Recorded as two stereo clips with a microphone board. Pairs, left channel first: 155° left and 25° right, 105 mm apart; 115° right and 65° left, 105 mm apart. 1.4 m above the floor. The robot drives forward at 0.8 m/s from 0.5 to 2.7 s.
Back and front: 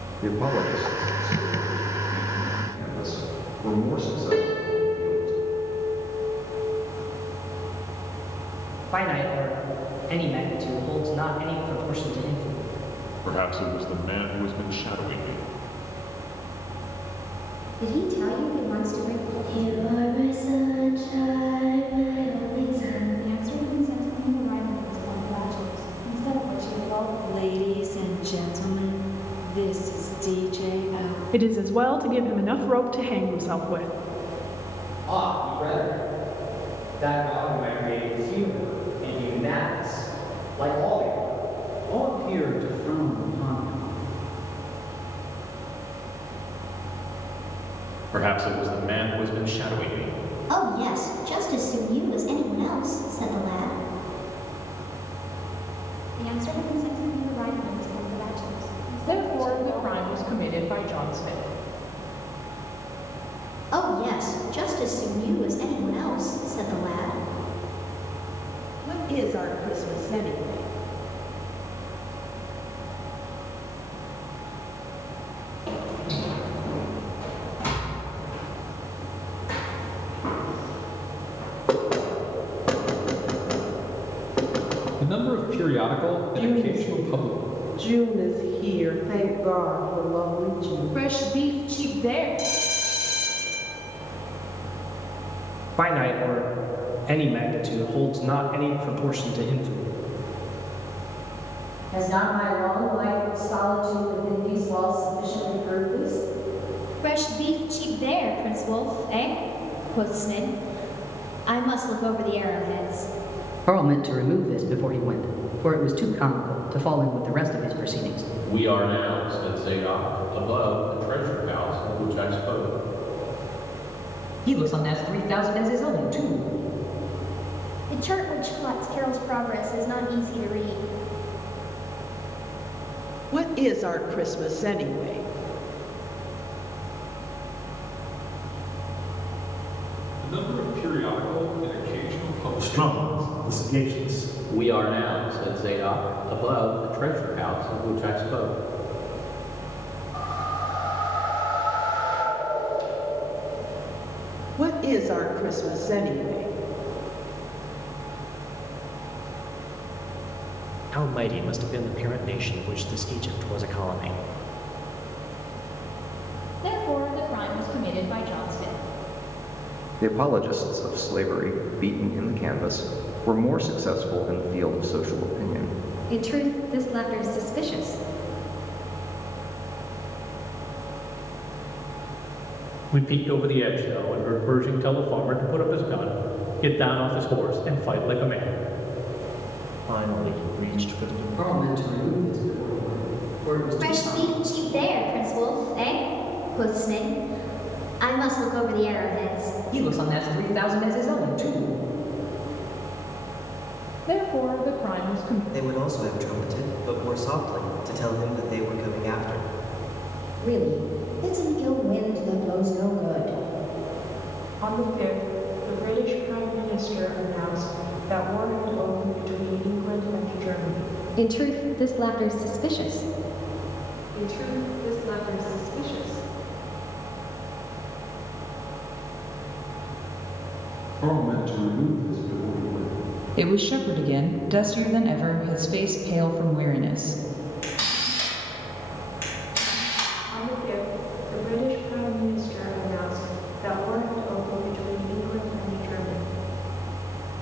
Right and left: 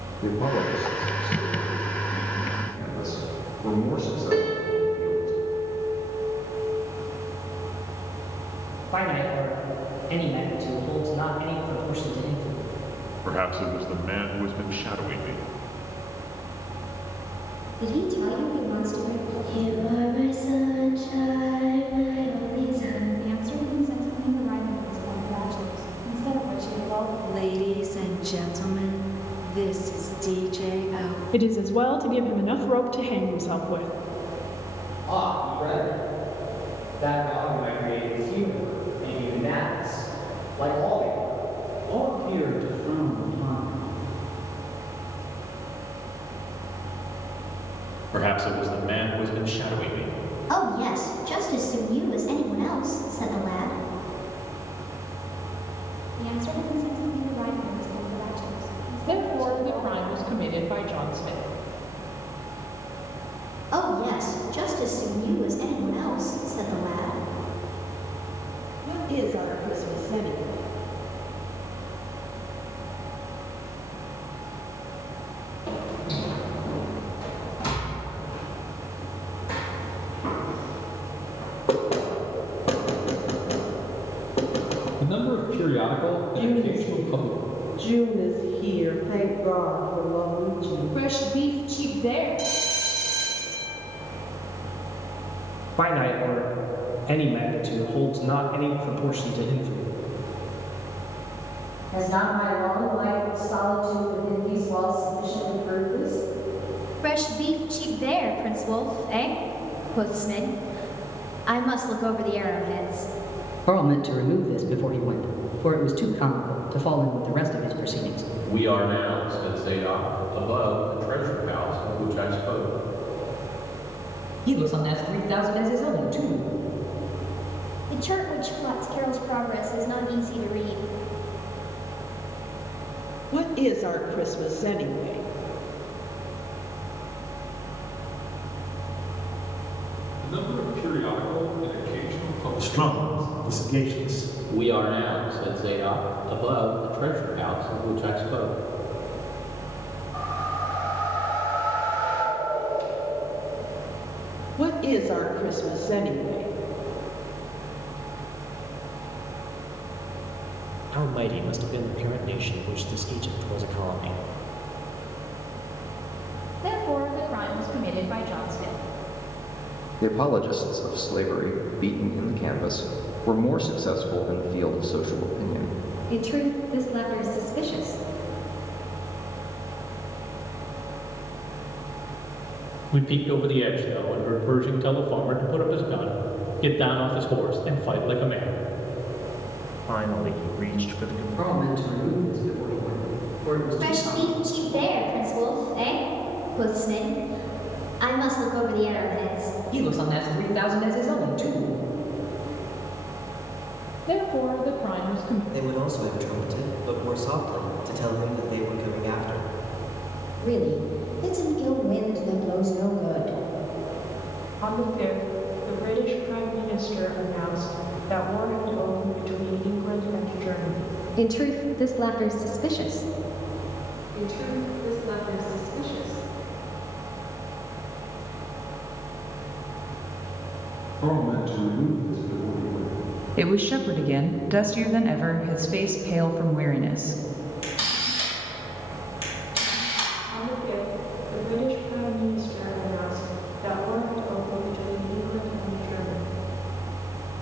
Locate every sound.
0.2 s a man speaking: 100° right, 0.6 m; by 5.3 s 160° right, 2.0 m
4.3 s a piano: 130° left, 1.6 m
8.9 s a man speaking: 120° right, 1.4 m
13.2 s a man speaking: 140° left, 0.6 m
17.8 s a woman speaking: 95° left, 2.5 m
19.3 s singing: 90° right, 2.0 m
23.2 s a woman speaking: 150° left, 1.8 m
27.2 s a woman speaking: 160° left, 1.0 m
31.3 s a woman speaking: 100° right, 0.6 m
35.1 s a man speaking: 115° right, 2.5 m
41.9 s a man speaking: 100° left, 2.5 m
48.1 s a man speaking: 95° right, 1.4 m
50.5 s a woman speaking: 60° right, 1.7 m
56.2 s a woman speaking: 110° left, 1.7 m
59.1 s a woman speaking: 100° left, 0.7 m
63.7 s a woman speaking: 125° left, 2 m
68.8 s a woman speaking: 90° left, 1.3 m
75.7 s footsteps: 120° right, 2.0 m; by 81.5 s 140° right, 5 m
81.7 s knocking: 120° right, 0.8 m
85.0 s a man speaking: 110° right, 0.6 m
86.4 s a woman speaking: 105° right, 0.8 m
90.9 s a woman speaking: 125° right, 0.7 m
92.4 s a bell: 75° right, 1.6 m
95.8 s a man speaking: 110° right, 0.8 m
101.9 s a woman speaking: 125° right, 2 m
107.0 s a woman speaking: 170° left, 1.0 m
113.7 s a man speaking: 100° right, 0.8 m
118.5 s a man speaking: 160° right, 1.9 m
124.5 s a man speaking: 90° left, 1.5 m
127.9 s a woman speaking: 130° right, 1.0 m
133.3 s a woman speaking: 115° right, 0.6 m
140.2 s a man speaking: 120° right, 3 m
142.6 s a man speaking: 90° right, 1.9 m
144.5 s a man speaking: 85° left, 0.7 m
150.1 s a whoosh: 175° right, 1.7 m
154.6 s a woman speaking: 85° right, 1.0 m
160.9 s a man speaking: 75° left, 0.7 m
166.6 s a woman speaking: 135° left, 0.8 m
170.0 s a man speaking: 85° right, 0.7 m
176.1 s a woman speaking: 110° right, 1.3 m
182.9 s a man speaking: 140° right, 0.9 m
189.9 s a man speaking: 40° right, 0.7 m
191.4 s a man speaking: 175° left, 3 m
193.8 s a woman speaking: 110° left, 1.5 m
199.7 s a man speaking: 140° right, 1.4 m
204.1 s a woman speaking: 145° right, 0.5 m
205.5 s a man speaking: 100° left, 1.3 m
210.4 s a woman speaking: 90° right, 2 m
214.6 s a woman speaking: 80° right, 2 m
221.2 s a woman speaking: 160° right, 0.8 m
224.1 s a woman speaking: 110° left, 1.8 m
231.0 s a man speaking: 125° right, 2.0 m
233.4 s a woman speaking: straight ahead, 0.7 m
237.6 s a camera shutter: 135° right, 2.5 m
240.3 s a woman speaking: 100° left, 3 m